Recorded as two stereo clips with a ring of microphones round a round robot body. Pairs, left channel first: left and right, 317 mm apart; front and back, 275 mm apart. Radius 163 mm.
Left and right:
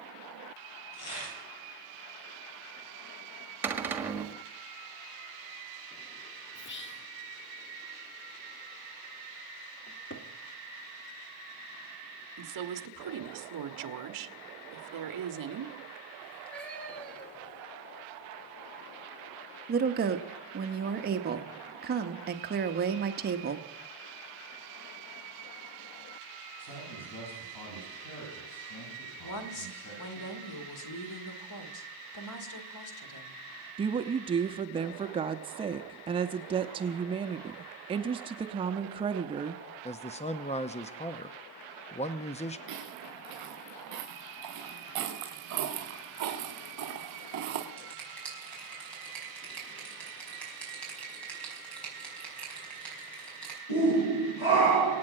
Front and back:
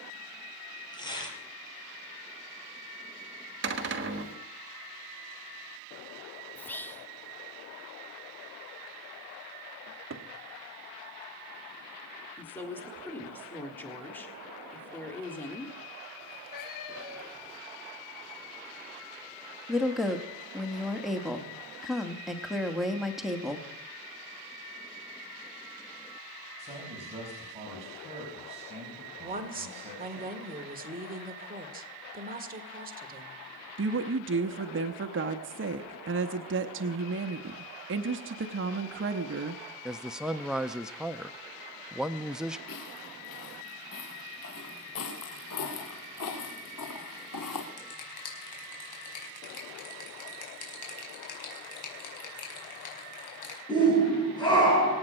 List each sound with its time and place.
0.9 s tearing paper: 75° left, 5 m
3.6 s a cupboard door: 170° right, 1.5 m
6.5 s whispering: 80° left, 0.7 m
9.9 s a cupboard door: 140° left, 1.3 m
12.4 s a woman speaking: 85° right, 1.3 m
16.2 s a cat meowing: 5° left, 3 m
19.7 s a woman speaking: 90° right, 1.2 m
26.6 s a man speaking: 115° left, 5 m
29.2 s a woman speaking: 120° left, 1.9 m
33.8 s a woman speaking: 160° right, 0.8 m
39.9 s a man speaking: 95° left, 0.5 m
42.7 s footsteps: 55° right, 6 m; by 47.7 s 40° right, 3 m
47.8 s a finger snap: 5° left, 5 m
53.7 s a shout: 80° left, 8.5 m